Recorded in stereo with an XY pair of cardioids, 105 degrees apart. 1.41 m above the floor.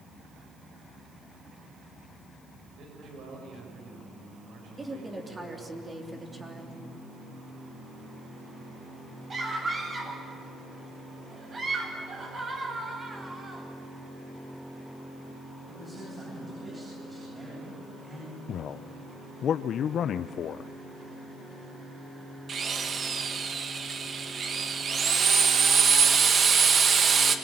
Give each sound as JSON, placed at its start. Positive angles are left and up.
{"t": 2.8, "sound": "a man speaking", "azimuth_deg": -65, "distance_m": 7.0}
{"t": 4.8, "sound": "a woman speaking", "azimuth_deg": -20, "distance_m": 3.0}
{"t": 9.3, "sound": "a scream", "azimuth_deg": -35, "distance_m": 7.5}
{"t": 15.7, "sound": "a man speaking", "azimuth_deg": -25, "distance_m": 9.5}
{"t": 18.5, "sound": "a man speaking", "azimuth_deg": 60, "distance_m": 0.6}
{"t": 22.5, "sound": "a drill", "azimuth_deg": -45, "distance_m": 1.8}